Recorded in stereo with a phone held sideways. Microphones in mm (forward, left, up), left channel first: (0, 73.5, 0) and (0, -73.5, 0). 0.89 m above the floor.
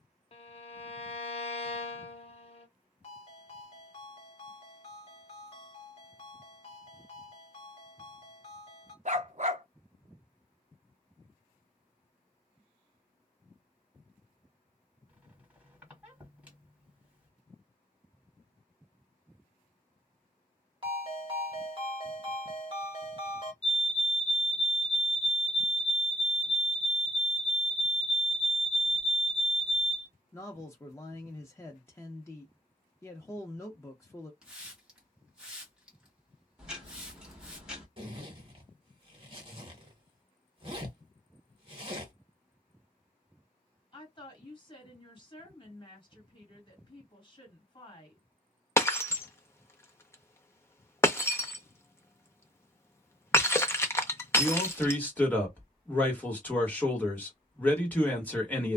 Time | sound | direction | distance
0.3 | a violin | 45° left (ahead or behind) | 0.6 m
3.0 | a ringtone | 45° left (ahead or behind) | 1.5 m
9.1 | a dog barking | 50° right (ahead or behind) | 0.6 m
15.1 | a squeak | 10° right (ahead or behind) | 1.5 m
20.8 | a ringtone | 35° right (ahead or behind) | 1.1 m
23.6 | a fire alarm | 30° right (ahead or behind) | 1.7 m
30.3 | a man speaking | 20° left (ahead or behind) | 0.6 m
34.4 | a hiss | 5° right (ahead or behind) | 1.2 m
36.6 | ticking | 5° right (ahead or behind) | 1.1 m
38.0 | a zipper | 35° right (ahead or behind) | 1.0 m
43.9 | a woman speaking | 35° left (ahead or behind) | 1.7 m
48.8 | breaking glass | 20° left (ahead or behind) | 0.6 m
54.4 | a man speaking | 10° left (ahead or behind) | 1.4 m